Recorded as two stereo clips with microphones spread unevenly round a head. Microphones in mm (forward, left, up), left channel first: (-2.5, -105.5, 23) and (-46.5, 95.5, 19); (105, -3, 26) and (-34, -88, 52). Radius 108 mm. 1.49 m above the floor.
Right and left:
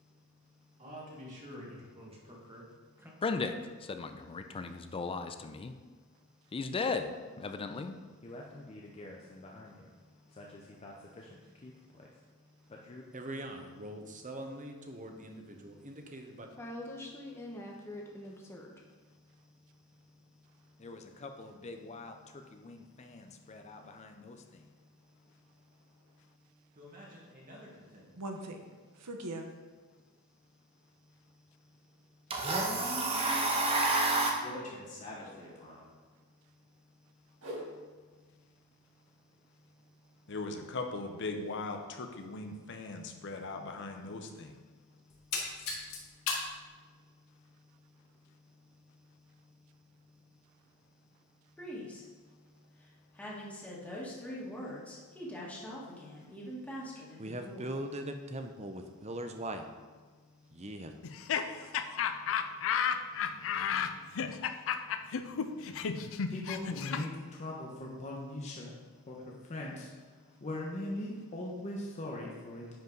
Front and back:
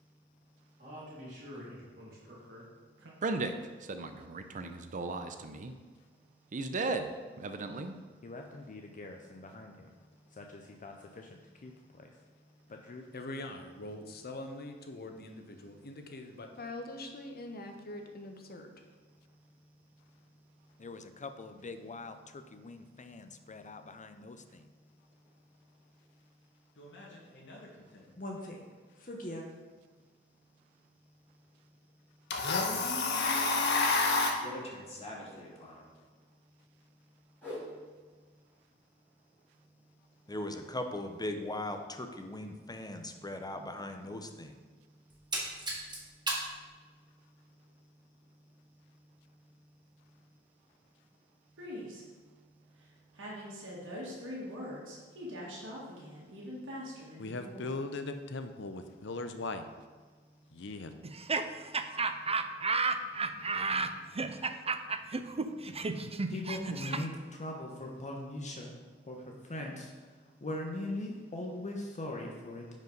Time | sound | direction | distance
0.8 | a man speaking | 155° left | 3.5 m
3.2 | a man speaking | 135° right | 0.5 m
8.2 | a man speaking | 10° right | 0.7 m
13.1 | a man speaking | 50° left | 0.9 m
16.6 | a woman speaking | straight ahead | 1.1 m
20.8 | a man speaking | 15° right | 0.7 m
26.8 | a man speaking | 50° left | 1.7 m
28.2 | a woman speaking | 85° left | 1.0 m
32.3 | a blender | 45° left | 0.8 m
34.4 | a man speaking | 20° right | 3 m
37.4 | a whoosh | 120° left | 4 m
40.3 | a man speaking | 35° right | 0.9 m
45.1 | a splash | 90° right | 1.7 m
51.6 | a woman speaking | 160° right | 2 m
57.2 | a man speaking | 45° left | 0.5 m
61.0 | laughter | 90° right | 0.7 m
66.3 | a man speaking | 15° right | 1.1 m